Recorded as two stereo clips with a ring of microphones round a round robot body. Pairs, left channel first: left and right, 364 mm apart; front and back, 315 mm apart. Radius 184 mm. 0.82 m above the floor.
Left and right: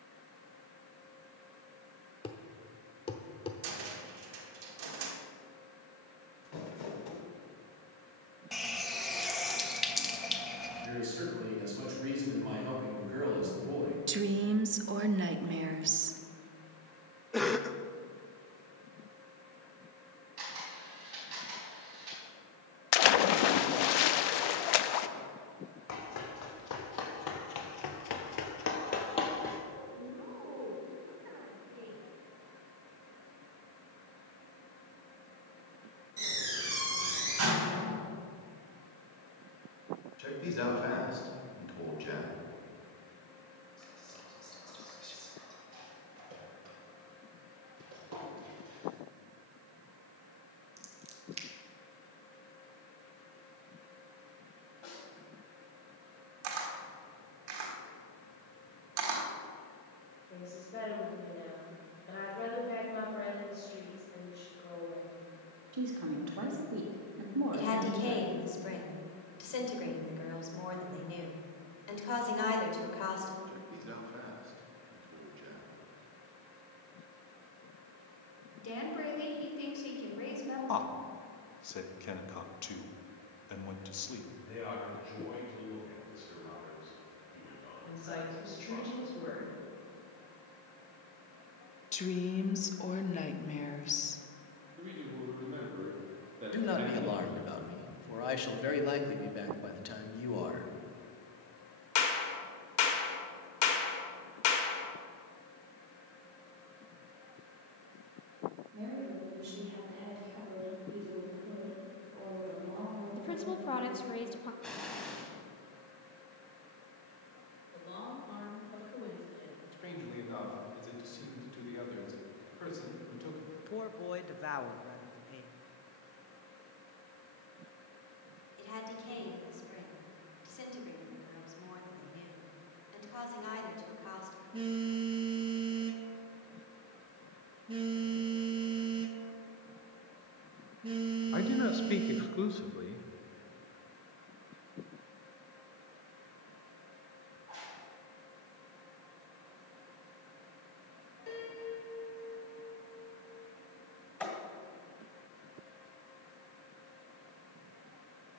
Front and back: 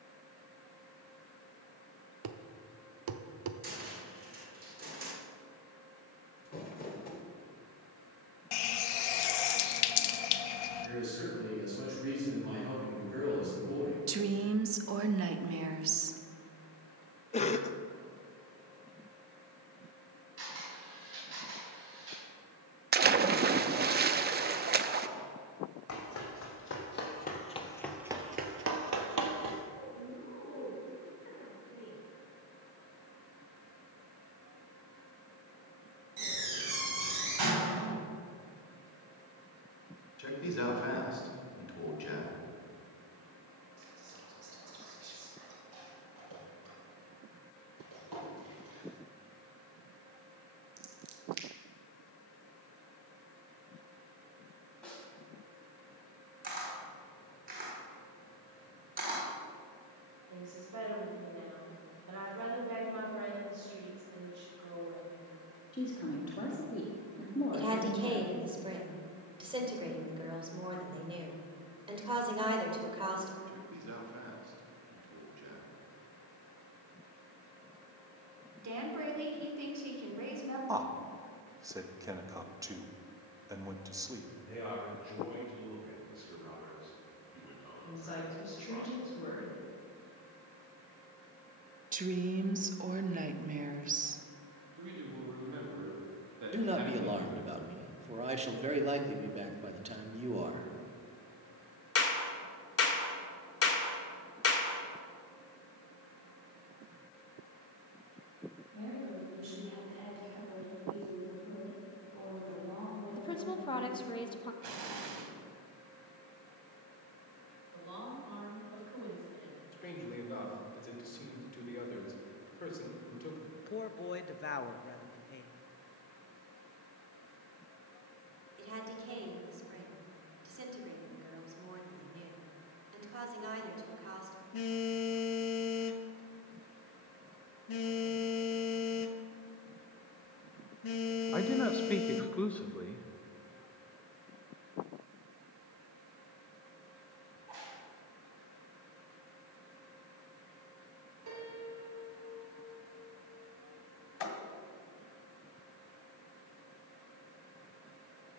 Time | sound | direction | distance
2.2 | a thud | 165° left | 0.8 m
3.6 | a cupboard door | 110° right | 1.4 m
6.5 | crumpling | 65° left | 1.7 m
8.5 | a running tap | straight ahead | 0.6 m
10.8 | a man speaking | 115° right | 4.5 m
14.1 | a woman speaking | 140° right | 0.7 m
17.3 | a cough | straight ahead | 0.5 m
20.4 | a camera shutter | 120° right | 4.5 m
22.9 | a splash | 115° left | 0.6 m
25.9 | running footsteps | 45° left | 3.5 m
29.7 | a woman speaking | 75° right | 2 m
36.2 | a door slam | 145° right | 4.5 m
40.2 | a man speaking | 45° left | 3.5 m
43.8 | whispering | straight behind | 3 m
45.7 | a rattle | 140° right | 5.5 m
50.8 | scissors | 165° right | 1.3 m
54.8 | a snare drum | 85° left | 4.5 m
56.4 | a camera shutter | 110° right | 1.6 m
60.3 | a woman speaking | 155° left | 3.5 m
65.7 | a woman speaking | 75° right | 1.6 m
67.5 | a woman speaking | 105° left | 2.5 m
73.5 | a man speaking | 140° right | 1.8 m
78.6 | a woman speaking | 145° left | 3 m
80.7 | a man speaking | 105° left | 1.2 m
84.4 | a man speaking | 90° left | 4.5 m
87.8 | a woman speaking | 70° left | 5 m
91.9 | a woman speaking | 140° left | 0.8 m
94.8 | a man speaking | 160° right | 1.7 m
96.5 | a man speaking | 110° left | 1.5 m
102.0 | a clap | 45° left | 2.5 m
108.7 | a woman speaking | 150° right | 3 m
113.2 | a woman speaking | 45° left | 0.9 m
114.6 | an explosion | straight behind | 1.5 m
117.7 | a woman speaking | 155° left | 4 m
119.7 | a man speaking | 65° left | 2.5 m
123.5 | a man speaking | 50° left | 0.7 m
128.6 | a woman speaking | 135° left | 2.5 m
134.5 | a phone buzzing | 15° right | 0.9 m
141.3 | a man speaking | 80° left | 0.7 m
147.3 | a crack | 165° right | 5 m
151.3 | a piano | 145° left | 3 m
154.2 | a thud | 5° left | 1.7 m